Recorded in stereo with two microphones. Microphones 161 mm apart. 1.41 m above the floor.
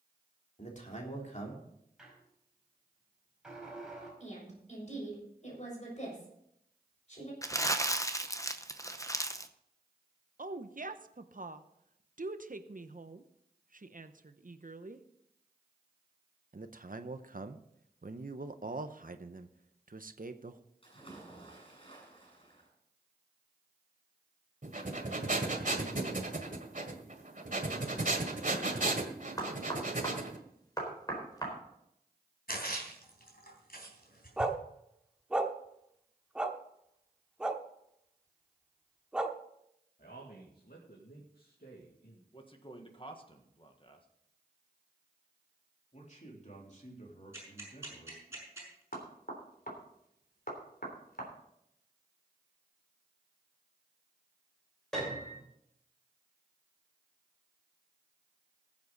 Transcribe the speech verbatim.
and the time will come. And, indeed, it was with this. She had... "Oh, yes, Papa. Do take me home," she answered eagerly. "And the time will come when you will all hide in them to escape the..." Let the lynx stay in. "What's it going to cost him?" Blount asked. What she had done seemed to her ridiculous.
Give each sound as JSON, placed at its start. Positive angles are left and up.
{"t": 0.6, "sound": "a man speaking", "side_deg": 50, "distance_m": 3.0}
{"t": 2.0, "sound": "a squeak", "side_deg": -5, "distance_m": 4.5}
{"t": 4.2, "sound": "a woman speaking", "side_deg": 40, "distance_m": 6.0}
{"t": 7.4, "sound": "crumpling", "side_deg": 20, "distance_m": 0.7}
{"t": 10.4, "sound": "a woman speaking", "side_deg": -55, "distance_m": 0.9}
{"t": 16.5, "sound": "a man speaking", "side_deg": -60, "distance_m": 0.8}
{"t": 20.8, "sound": "a splash", "side_deg": 35, "distance_m": 8.0}
{"t": 24.6, "sound": "breathing", "side_deg": -55, "distance_m": 1.8}
{"t": 29.4, "sound": "knocking", "side_deg": 25, "distance_m": 4.0}
{"t": 32.5, "sound": "a splash", "side_deg": 70, "distance_m": 3.0}
{"t": 34.4, "sound": "a dog barking", "side_deg": -5, "distance_m": 1.0}
{"t": 40.0, "sound": "a man speaking", "side_deg": 75, "distance_m": 2.5}
{"t": 42.3, "sound": "a man speaking", "side_deg": 35, "distance_m": 1.5}
{"t": 45.9, "sound": "a man speaking", "side_deg": 45, "distance_m": 3.5}
{"t": 47.3, "sound": "ticking", "side_deg": -15, "distance_m": 6.0}
{"t": 48.9, "sound": "knocking", "side_deg": 65, "distance_m": 3.0}
{"t": 54.9, "sound": "a piano", "side_deg": 5, "distance_m": 6.5}